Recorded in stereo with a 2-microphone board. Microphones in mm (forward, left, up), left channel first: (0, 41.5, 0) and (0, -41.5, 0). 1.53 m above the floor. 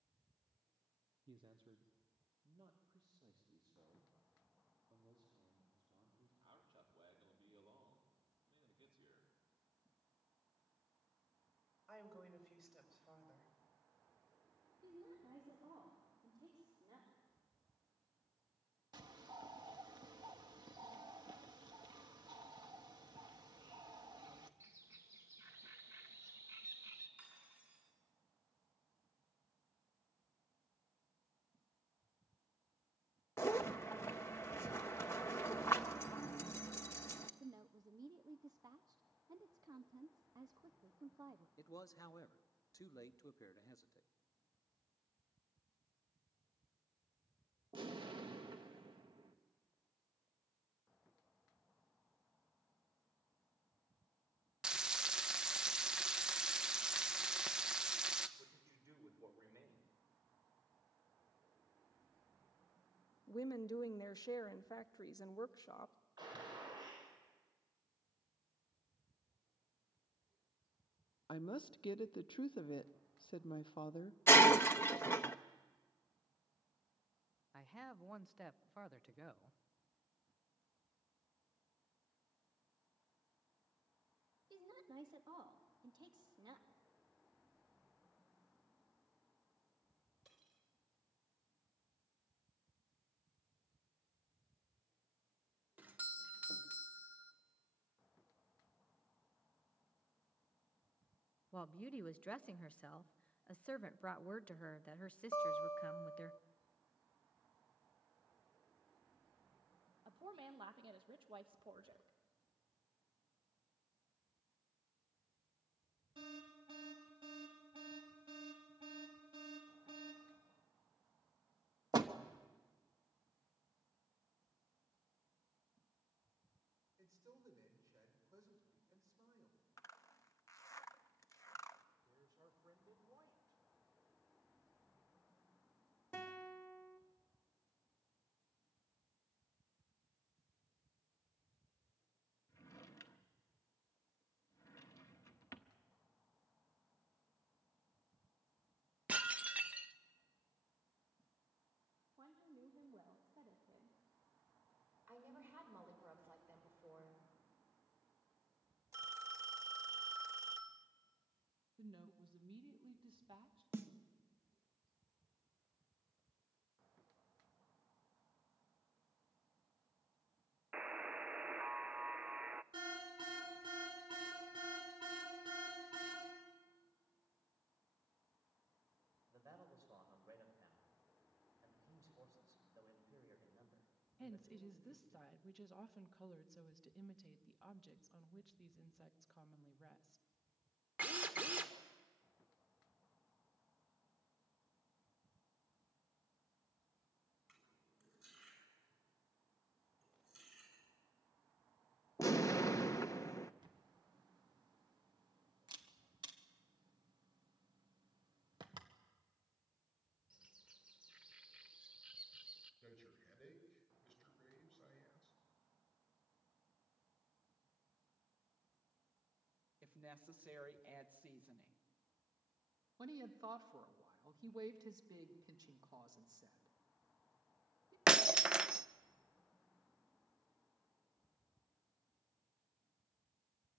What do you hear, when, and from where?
1.3 s a man speaking: 65° right (ahead or behind), 1.1 m; by 6.3 s 60° right (ahead or behind), 5 m
6.4 s a man speaking: 85° right, 4 m
11.9 s a woman speaking: 5° right (ahead or behind), 6 m
14.8 s a woman speaking: 55° right (ahead or behind), 5 m
18.9 s a bird: 55° right (ahead or behind), 1.3 m
24.6 s a bird: 30° right (ahead or behind), 2 m
27.2 s cutlery clinking: 15° right (ahead or behind), 8 m
33.4 s a zipper: 30° left (ahead or behind), 1.2 m
37.4 s a woman speaking: 45° right (ahead or behind), 0.7 m
41.6 s a man speaking: 40° left (ahead or behind), 0.9 m
47.7 s an explosion: 70° right (ahead or behind), 1.8 m
54.6 s frying: 10° right (ahead or behind), 1.2 m
58.4 s a man speaking: 35° right (ahead or behind), 5.5 m
63.3 s a woman speaking: 45° left (ahead or behind), 0.7 m
66.2 s a gunshot: 55° right (ahead or behind), 8.5 m
71.3 s a woman speaking: 75° left (ahead or behind), 0.7 m
74.3 s breaking glass: 30° left (ahead or behind), 0.8 m
77.5 s a man speaking: centre (ahead or behind), 0.6 m
84.5 s a woman speaking: 60° right (ahead or behind), 2.5 m
90.2 s cutlery clinking: centre (ahead or behind), 4 m
95.8 s a doorbell: 20° right (ahead or behind), 1.2 m
101.5 s a woman speaking: 15° left (ahead or behind), 0.7 m
105.3 s a guitar: 40° left (ahead or behind), 0.9 m
110.0 s a woman speaking: 75° right (ahead or behind), 1.4 m
116.2 s an alarm: 80° right, 5 m
121.9 s a door slam: 45° right (ahead or behind), 1.1 m
127.0 s a man speaking: 40° right (ahead or behind), 6.5 m
129.8 s a zipper: 35° left (ahead or behind), 0.8 m
132.1 s a man speaking: 50° right (ahead or behind), 4 m
136.1 s a guitar: 20° left (ahead or behind), 2 m
142.5 s a drawer: 40° left (ahead or behind), 1.0 m
149.1 s dishes clattering: 15° right (ahead or behind), 0.8 m
152.2 s a woman speaking: 65° right (ahead or behind), 2.5 m
155.1 s a woman speaking: 25° right (ahead or behind), 5.5 m
158.9 s a phone ringing: 35° right (ahead or behind), 1.4 m
161.8 s a woman speaking: 85° right, 2.0 m
163.7 s a snare drum: 25° right (ahead or behind), 1.3 m
170.7 s a buzzer: 15° right (ahead or behind), 0.5 m
172.7 s an alarm: 65° right (ahead or behind), 8.5 m
179.3 s a man speaking: 40° right (ahead or behind), 6 m
184.2 s a woman speaking: centre (ahead or behind), 1.5 m
191.0 s a drill: 20° right (ahead or behind), 1.7 m
197.5 s cutlery clinking: 5° right (ahead or behind), 8 m
202.2 s an explosion: 40° left (ahead or behind), 0.7 m
203.6 s a camera shutter: 60° right (ahead or behind), 1.6 m
210.3 s a bird: 10° right (ahead or behind), 1.4 m
212.8 s a man speaking: 5° left (ahead or behind), 7 m
219.8 s a woman speaking: 20° right (ahead or behind), 1.7 m
223.0 s a woman speaking: 50° right (ahead or behind), 1.9 m
228.1 s breaking glass: 10° right (ahead or behind), 0.6 m